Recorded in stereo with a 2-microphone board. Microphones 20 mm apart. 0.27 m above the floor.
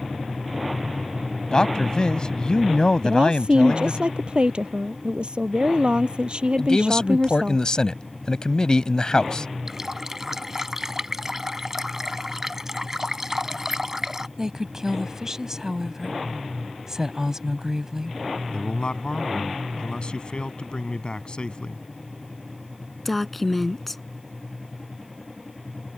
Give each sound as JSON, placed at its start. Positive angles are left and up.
{"t": 1.5, "sound": "a man speaking", "side_deg": 50}
{"t": 3.0, "sound": "a woman speaking", "side_deg": -55}
{"t": 6.6, "sound": "a man speaking", "side_deg": 45}
{"t": 9.7, "sound": "a running tap", "side_deg": -20}
{"t": 14.4, "sound": "a woman speaking", "side_deg": -25}
{"t": 18.5, "sound": "a man speaking", "side_deg": 55}
{"t": 23.1, "sound": "a woman speaking", "side_deg": 10}